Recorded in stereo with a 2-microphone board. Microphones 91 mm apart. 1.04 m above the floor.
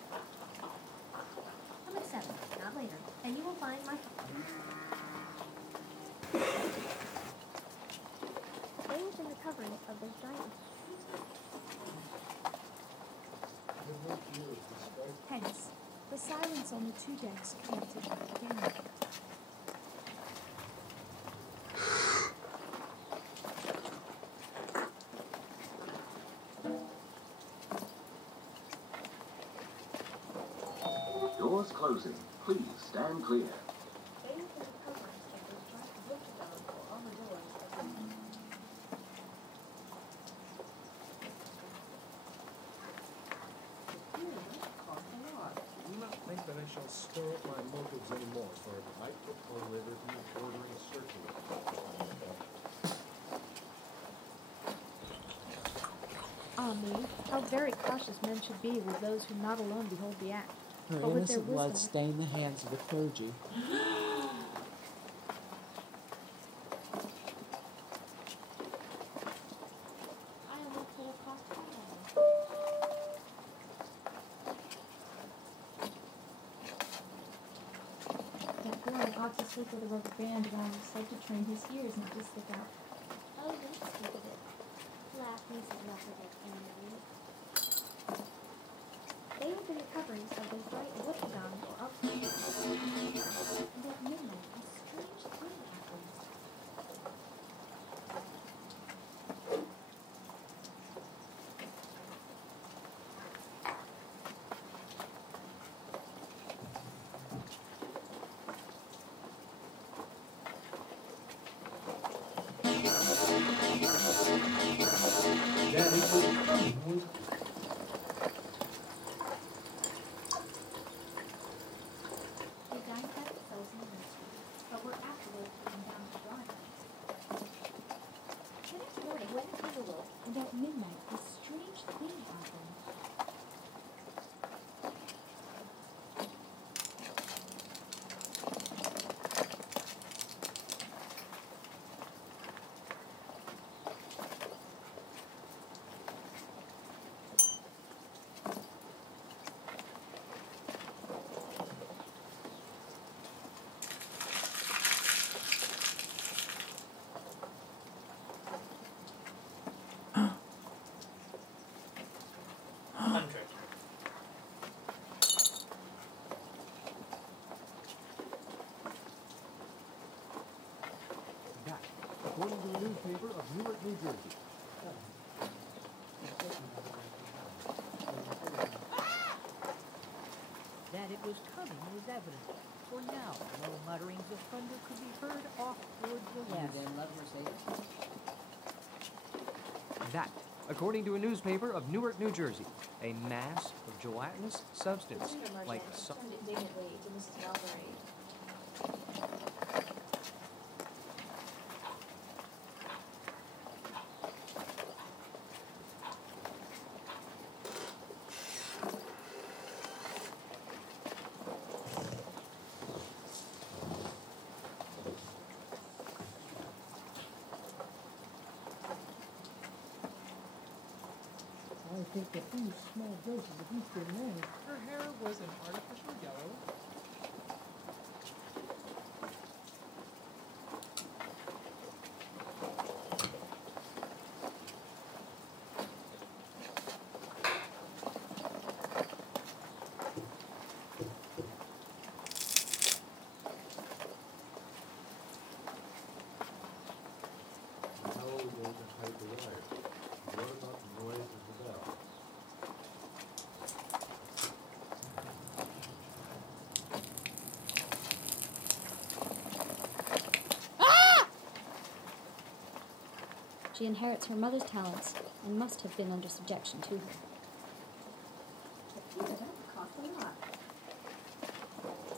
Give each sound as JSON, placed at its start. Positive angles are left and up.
{"t": 0.1, "sound": "running footsteps", "side_deg": 65, "distance_m": 4.0}
{"t": 1.9, "sound": "a woman speaking", "side_deg": -25, "distance_m": 2.0}
{"t": 4.2, "sound": "singing", "side_deg": 50, "distance_m": 2.5}
{"t": 6.2, "sound": "a cough", "side_deg": 0, "distance_m": 0.8}
{"t": 8.9, "sound": "a woman speaking", "side_deg": 15, "distance_m": 0.5}
{"t": 10.6, "sound": "a sliding door", "side_deg": 60, "distance_m": 3.0}
{"t": 13.7, "sound": "a man speaking", "side_deg": 55, "distance_m": 4.5}
{"t": 15.3, "sound": "a woman speaking", "side_deg": -30, "distance_m": 0.8}
{"t": 20.3, "sound": "breathing", "side_deg": 55, "distance_m": 2.5}
{"t": 22.4, "sound": "footsteps", "side_deg": -20, "distance_m": 1.9}
{"t": 26.6, "sound": "a snare drum", "side_deg": 45, "distance_m": 4.0}
{"t": 30.7, "sound": "a sliding door", "side_deg": -45, "distance_m": 1.0}
{"t": 34.2, "sound": "a woman speaking", "side_deg": 60, "distance_m": 4.5}
{"t": 37.8, "sound": "a ringtone", "side_deg": 80, "distance_m": 3.5}
{"t": 43.9, "sound": "a woman speaking", "side_deg": 75, "distance_m": 2.5}
{"t": 45.8, "sound": "a man speaking", "side_deg": -30, "distance_m": 1.4}
{"t": 48.9, "sound": "a man speaking", "side_deg": 55, "distance_m": 1.5}
{"t": 52.8, "sound": "a snare drum", "side_deg": -45, "distance_m": 0.7}
{"t": 55.0, "sound": "chewing", "side_deg": -25, "distance_m": 1.1}
{"t": 56.6, "sound": "a woman speaking", "side_deg": 15, "distance_m": 0.7}
{"t": 60.9, "sound": "a woman speaking", "side_deg": -60, "distance_m": 0.6}
{"t": 63.5, "sound": "a gasp", "side_deg": 80, "distance_m": 2.5}
{"t": 70.5, "sound": "a woman speaking", "side_deg": 70, "distance_m": 2.0}
{"t": 72.2, "sound": "a piano", "side_deg": -55, "distance_m": 1.1}
{"t": 78.6, "sound": "a woman speaking", "side_deg": 65, "distance_m": 1.5}
{"t": 83.4, "sound": "a woman speaking", "side_deg": 65, "distance_m": 1.7}
{"t": 87.6, "sound": "breaking glass", "side_deg": -15, "distance_m": 0.8}
{"t": 89.4, "sound": "a woman speaking", "side_deg": 30, "distance_m": 1.1}
{"t": 92.0, "sound": "an alarm", "side_deg": 60, "distance_m": 2.0}
{"t": 93.7, "sound": "a woman speaking", "side_deg": 50, "distance_m": 2.0}
{"t": 99.5, "sound": "a whoosh", "side_deg": 40, "distance_m": 4.0}
{"t": 103.7, "sound": "tapping", "side_deg": 15, "distance_m": 1.8}
{"t": 106.6, "sound": "a drawer", "side_deg": 45, "distance_m": 3.0}
{"t": 112.6, "sound": "an alarm", "side_deg": 70, "distance_m": 3.5}
{"t": 115.7, "sound": "a man speaking", "side_deg": -25, "distance_m": 2.0}
{"t": 117.1, "sound": "a running tap", "side_deg": -55, "distance_m": 1.7}
{"t": 122.7, "sound": "a woman speaking", "side_deg": 55, "distance_m": 2.5}
{"t": 128.7, "sound": "a woman speaking", "side_deg": 10, "distance_m": 3.0}
{"t": 130.2, "sound": "a woman speaking", "side_deg": -70, "distance_m": 1.2}
{"t": 136.8, "sound": "crushing", "side_deg": -5, "distance_m": 1.3}
{"t": 141.2, "sound": "cutlery clinking", "side_deg": 15, "distance_m": 3.0}
{"t": 147.4, "sound": "a bell", "side_deg": -30, "distance_m": 0.7}
{"t": 153.8, "sound": "crumpling", "side_deg": -20, "distance_m": 1.4}
{"t": 160.1, "sound": "a gasp", "side_deg": 25, "distance_m": 0.6}
{"t": 163.1, "sound": "a man speaking", "side_deg": 65, "distance_m": 4.5}
{"t": 165.2, "sound": "breaking glass", "side_deg": 80, "distance_m": 0.6}
{"t": 171.6, "sound": "a man speaking", "side_deg": 30, "distance_m": 0.8}
{"t": 174.7, "sound": "a man speaking", "side_deg": 70, "distance_m": 2.5}
{"t": 178.9, "sound": "a scream", "side_deg": 40, "distance_m": 2.5}
{"t": 180.9, "sound": "a man speaking", "side_deg": -20, "distance_m": 0.7}
{"t": 186.5, "sound": "a man speaking", "side_deg": 50, "distance_m": 1.4}
{"t": 190.0, "sound": "a man speaking", "side_deg": -5, "distance_m": 0.5}
{"t": 195.1, "sound": "a woman speaking", "side_deg": 55, "distance_m": 4.5}
{"t": 201.8, "sound": "ticking", "side_deg": 30, "distance_m": 2.0}
{"t": 207.6, "sound": "a camera shutter", "side_deg": -5, "distance_m": 1.1}
{"t": 211.9, "sound": "footsteps", "side_deg": 30, "distance_m": 1.2}
{"t": 217.2, "sound": "a gunshot", "side_deg": 70, "distance_m": 2.5}
{"t": 221.8, "sound": "a man speaking", "side_deg": -30, "distance_m": 1.3}
{"t": 224.7, "sound": "a woman speaking", "side_deg": -5, "distance_m": 1.1}
{"t": 230.8, "sound": "tape being pulled", "side_deg": 55, "distance_m": 1.1}
{"t": 237.4, "sound": "a clap", "side_deg": -15, "distance_m": 2.5}
{"t": 240.2, "sound": "a thud", "side_deg": 30, "distance_m": 3.0}
{"t": 242.3, "sound": "crushing", "side_deg": 0, "distance_m": 0.5}
{"t": 248.0, "sound": "a man speaking", "side_deg": 75, "distance_m": 4.0}
{"t": 253.4, "sound": "tape being pulled", "side_deg": 50, "distance_m": 3.0}
{"t": 255.0, "sound": "dripping", "side_deg": -20, "distance_m": 0.8}
{"t": 260.8, "sound": "a scream", "side_deg": -55, "distance_m": 0.6}
{"t": 263.7, "sound": "a woman speaking", "side_deg": -75, "distance_m": 0.8}
{"t": 268.9, "sound": "a woman speaking", "side_deg": 65, "distance_m": 2.5}